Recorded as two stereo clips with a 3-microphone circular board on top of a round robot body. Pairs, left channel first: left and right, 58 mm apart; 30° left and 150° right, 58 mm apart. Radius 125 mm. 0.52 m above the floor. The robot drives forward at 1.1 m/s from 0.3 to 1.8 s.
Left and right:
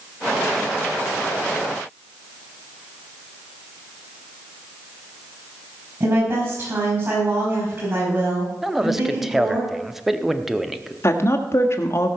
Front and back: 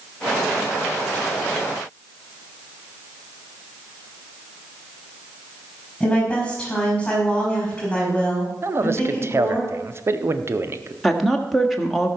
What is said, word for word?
In my best times I long after thy will, Some of when us could bidding tell her forth things, but it wouldn't do any good. Had not Bertram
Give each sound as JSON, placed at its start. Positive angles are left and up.
{"t": 6.0, "sound": "a woman speaking", "azimuth_deg": -40, "distance_m": 6.0}
{"t": 8.6, "sound": "a man speaking", "azimuth_deg": -175, "distance_m": 1.1}
{"t": 11.0, "sound": "a woman speaking", "azimuth_deg": 120, "distance_m": 2.0}